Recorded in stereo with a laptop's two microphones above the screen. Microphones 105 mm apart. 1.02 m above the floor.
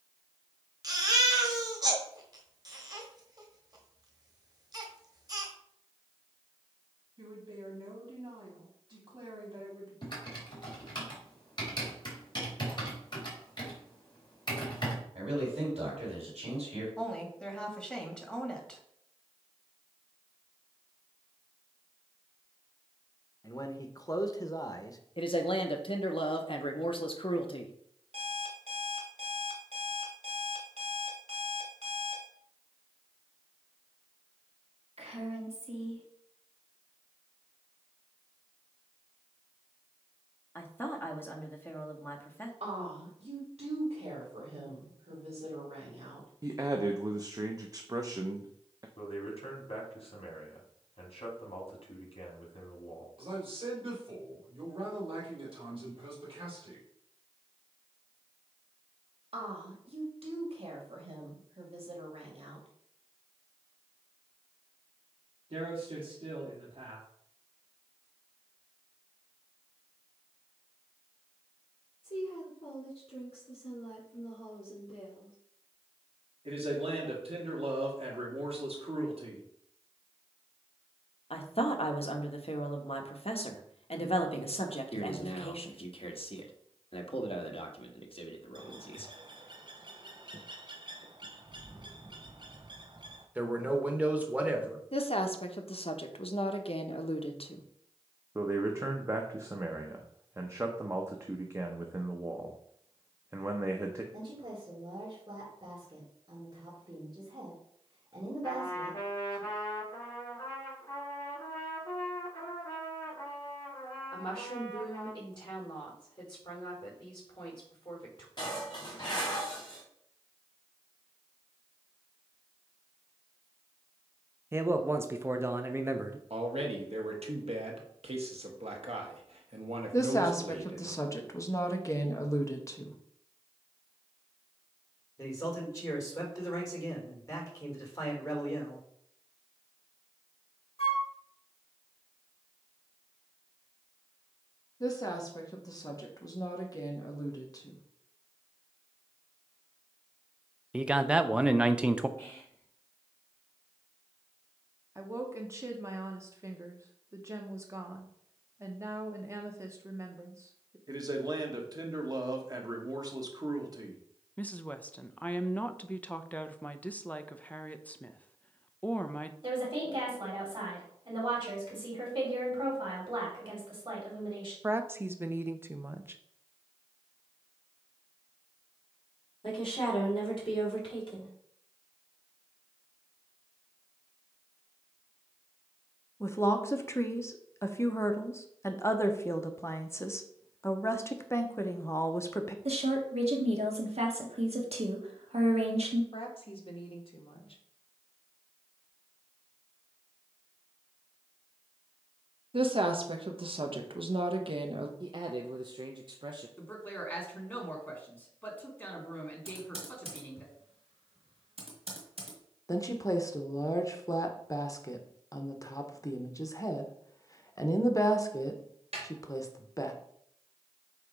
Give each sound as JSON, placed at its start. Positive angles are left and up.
{"t": 0.8, "sound": "a baby crying", "side_deg": -35, "distance_m": 1.4}
{"t": 7.2, "sound": "a woman speaking", "side_deg": -45, "distance_m": 3.0}
{"t": 10.0, "sound": "typing on a keyboard", "side_deg": 45, "distance_m": 3.0}
{"t": 15.2, "sound": "a man speaking", "side_deg": -75, "distance_m": 3.5}
{"t": 17.0, "sound": "a woman speaking", "side_deg": 10, "distance_m": 2.0}
{"t": 23.4, "sound": "a man speaking", "side_deg": 35, "distance_m": 0.7}
{"t": 25.2, "sound": "a man speaking", "side_deg": 55, "distance_m": 0.7}
{"t": 28.1, "sound": "an alarm clock", "side_deg": -70, "distance_m": 2.0}
{"t": 35.0, "sound": "a woman speaking", "side_deg": -85, "distance_m": 1.9}
{"t": 40.5, "sound": "a woman speaking", "side_deg": 20, "distance_m": 1.9}
{"t": 42.6, "sound": "a woman speaking", "side_deg": -85, "distance_m": 2.5}
{"t": 46.4, "sound": "a man speaking", "side_deg": -35, "distance_m": 0.5}
{"t": 49.0, "sound": "a man speaking", "side_deg": 65, "distance_m": 2.5}
{"t": 53.2, "sound": "a man speaking", "side_deg": -55, "distance_m": 3.0}
{"t": 59.3, "sound": "a woman speaking", "side_deg": -70, "distance_m": 2.0}
{"t": 65.5, "sound": "a man speaking", "side_deg": -65, "distance_m": 2.0}
{"t": 72.0, "sound": "a woman speaking", "side_deg": 70, "distance_m": 2.5}
{"t": 76.5, "sound": "a man speaking", "side_deg": -65, "distance_m": 2.0}
{"t": 81.3, "sound": "a woman speaking", "side_deg": 70, "distance_m": 1.1}
{"t": 84.9, "sound": "a man speaking", "side_deg": 60, "distance_m": 1.3}
{"t": 88.5, "sound": "a bird", "side_deg": -50, "distance_m": 1.1}
{"t": 93.3, "sound": "a man speaking", "side_deg": -15, "distance_m": 0.9}
{"t": 94.9, "sound": "a woman speaking", "side_deg": 65, "distance_m": 0.9}
{"t": 98.3, "sound": "a man speaking", "side_deg": -25, "distance_m": 0.6}
{"t": 104.1, "sound": "a woman speaking", "side_deg": -40, "distance_m": 3.0}
{"t": 108.4, "sound": "a trumpet", "side_deg": 40, "distance_m": 3.5}
{"t": 114.1, "sound": "a woman speaking", "side_deg": 45, "distance_m": 4.0}
{"t": 118.4, "sound": "dishes clattering", "side_deg": 45, "distance_m": 3.0}
{"t": 124.5, "sound": "a man speaking", "side_deg": -25, "distance_m": 0.7}
{"t": 126.3, "sound": "a man speaking", "side_deg": -75, "distance_m": 1.5}
{"t": 129.9, "sound": "a woman speaking", "side_deg": 30, "distance_m": 1.2}
{"t": 135.2, "sound": "a man speaking", "side_deg": 30, "distance_m": 3.0}
{"t": 140.8, "sound": "a flute", "side_deg": 60, "distance_m": 3.0}
{"t": 144.8, "sound": "a woman speaking", "side_deg": 35, "distance_m": 1.1}
{"t": 150.7, "sound": "a man speaking", "side_deg": -10, "distance_m": 0.7}
{"t": 152.2, "sound": "whispering", "side_deg": 25, "distance_m": 2.5}
{"t": 154.9, "sound": "a woman speaking", "side_deg": -25, "distance_m": 0.9}
{"t": 160.9, "sound": "a man speaking", "side_deg": -35, "distance_m": 1.0}
{"t": 164.4, "sound": "a woman speaking", "side_deg": 15, "distance_m": 0.6}
{"t": 169.4, "sound": "a woman speaking", "side_deg": -50, "distance_m": 3.0}
{"t": 174.6, "sound": "a woman speaking", "side_deg": -20, "distance_m": 0.7}
{"t": 179.4, "sound": "a woman speaking", "side_deg": 50, "distance_m": 3.0}
{"t": 186.2, "sound": "a woman speaking", "side_deg": 25, "distance_m": 0.7}
{"t": 192.7, "sound": "a woman speaking", "side_deg": -80, "distance_m": 1.6}
{"t": 196.1, "sound": "a woman speaking", "side_deg": 60, "distance_m": 1.7}
{"t": 202.5, "sound": "a woman speaking", "side_deg": -55, "distance_m": 1.0}
{"t": 205.0, "sound": "a man speaking", "side_deg": -50, "distance_m": 0.7}
{"t": 206.6, "sound": "a man speaking", "side_deg": 20, "distance_m": 2.5}
{"t": 209.4, "sound": "typing on a keyboard", "side_deg": -70, "distance_m": 2.0}
{"t": 212.7, "sound": "a woman speaking", "side_deg": 30, "distance_m": 0.7}
{"t": 218.9, "sound": "a snare drum", "side_deg": -75, "distance_m": 3.0}